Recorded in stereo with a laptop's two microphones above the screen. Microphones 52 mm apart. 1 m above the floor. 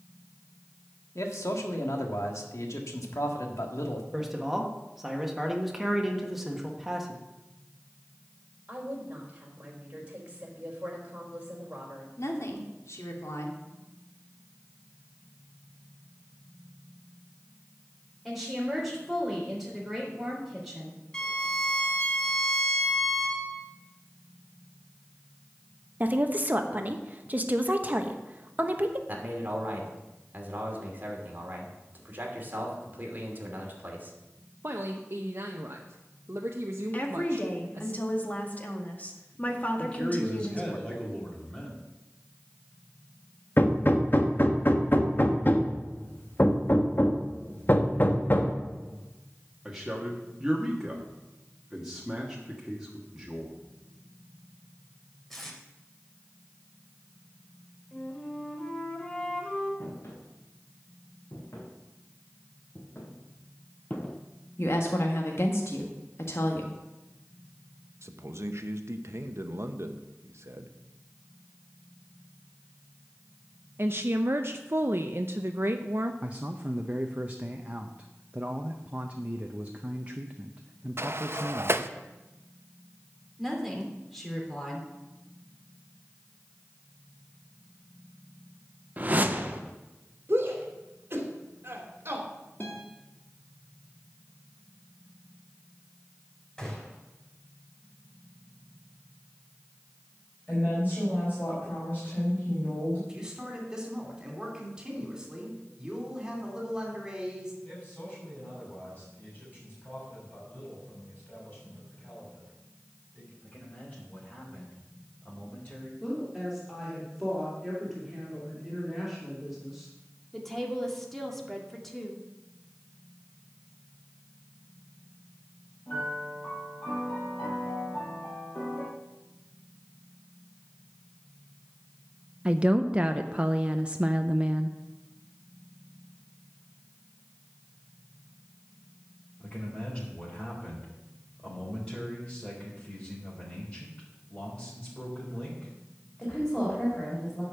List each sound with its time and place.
1.1 s a man speaking: 75° left (ahead or behind), 1.6 m
4.1 s a man speaking: 5° right (ahead or behind), 1.3 m
8.7 s a woman speaking: 25° right (ahead or behind), 4 m
12.2 s a woman speaking: 75° left (ahead or behind), 2 m
18.2 s a woman speaking: centre (ahead or behind), 3.5 m
21.1 s a violin: 15° left (ahead or behind), 5 m
26.0 s a woman speaking: 35° right (ahead or behind), 1.1 m
29.1 s a man speaking: 35° right (ahead or behind), 2.5 m
34.6 s a man speaking: 55° right (ahead or behind), 0.7 m
36.9 s a woman speaking: 35° left (ahead or behind), 2 m
39.8 s a man speaking: 20° left (ahead or behind), 2 m
43.6 s hammering: 40° left (ahead or behind), 1.1 m
49.6 s a man speaking: 10° right (ahead or behind), 1.3 m
55.3 s tape being pulled: 5° left (ahead or behind), 3.5 m
57.9 s a flute: 20° left (ahead or behind), 1.4 m
59.8 s footsteps: 50° left (ahead or behind), 4.5 m; by 64.2 s 20° left (ahead or behind), 1.1 m
64.6 s a woman speaking: 60° left (ahead or behind), 1.4 m
68.0 s a man speaking: 65° right (ahead or behind), 0.8 m
73.8 s a woman speaking: 50° right (ahead or behind), 0.6 m
76.2 s a man speaking: 30° right (ahead or behind), 0.6 m
81.0 s a sliding door: 50° right (ahead or behind), 0.5 m
83.4 s a woman speaking: centre (ahead or behind), 3.5 m
89.0 s a whoosh: 35° right (ahead or behind), 0.7 m
90.3 s a shout: 50° right (ahead or behind), 3 m
92.6 s a guitar: 45° left (ahead or behind), 1.9 m
96.6 s a gunshot: 15° left (ahead or behind), 5 m
100.5 s a woman speaking: 40° left (ahead or behind), 4 m
103.1 s a man speaking: 15° right (ahead or behind), 2.5 m
107.6 s a man speaking: 35° left (ahead or behind), 6.5 m
113.4 s a man speaking: 25° left (ahead or behind), 3 m
116.0 s a woman speaking: 5° right (ahead or behind), 2.5 m
120.3 s a woman speaking: 5° left (ahead or behind), 2 m
125.9 s a piano: 30° left (ahead or behind), 5.5 m
132.4 s a woman speaking: 20° right (ahead or behind), 0.5 m
139.4 s a man speaking: 15° left (ahead or behind), 3.5 m
146.2 s a woman speaking: 10° left (ahead or behind), 4 m